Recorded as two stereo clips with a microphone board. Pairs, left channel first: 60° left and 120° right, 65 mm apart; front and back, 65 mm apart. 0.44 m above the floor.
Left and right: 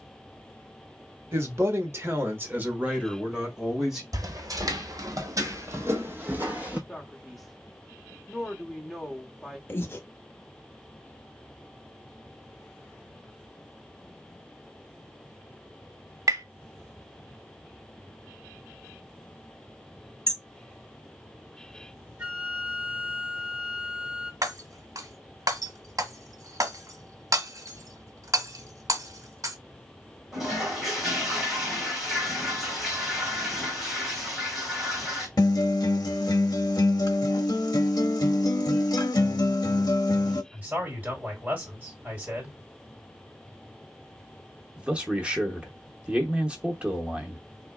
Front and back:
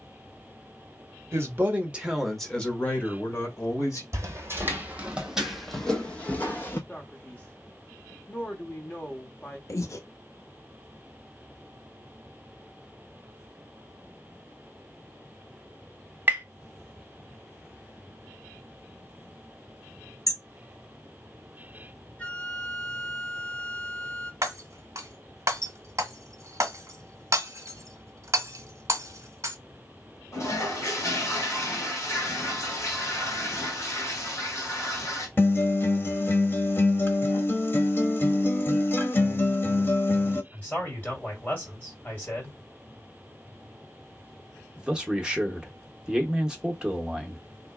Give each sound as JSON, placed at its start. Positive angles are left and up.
{"t": 1.3, "sound": "a man speaking", "azimuth_deg": -145, "distance_m": 1.1}
{"t": 4.1, "sound": "footsteps", "azimuth_deg": -140, "distance_m": 1.0}
{"t": 6.9, "sound": "a man speaking", "azimuth_deg": -25, "distance_m": 0.9}
{"t": 9.7, "sound": "breathing", "azimuth_deg": 15, "distance_m": 0.6}
{"t": 16.3, "sound": "tapping", "azimuth_deg": -125, "distance_m": 0.9}
{"t": 20.3, "sound": "hammering", "azimuth_deg": -15, "distance_m": 1.3}
{"t": 22.2, "sound": "a flute", "azimuth_deg": -60, "distance_m": 1.0}
{"t": 24.4, "sound": "breaking glass", "azimuth_deg": -140, "distance_m": 1.3}
{"t": 30.3, "sound": "a toilet flushing", "azimuth_deg": -30, "distance_m": 2.0}
{"t": 35.4, "sound": "a guitar", "azimuth_deg": 55, "distance_m": 0.7}
{"t": 40.5, "sound": "a man speaking", "azimuth_deg": -60, "distance_m": 2.0}
{"t": 44.8, "sound": "a man speaking", "azimuth_deg": -135, "distance_m": 0.7}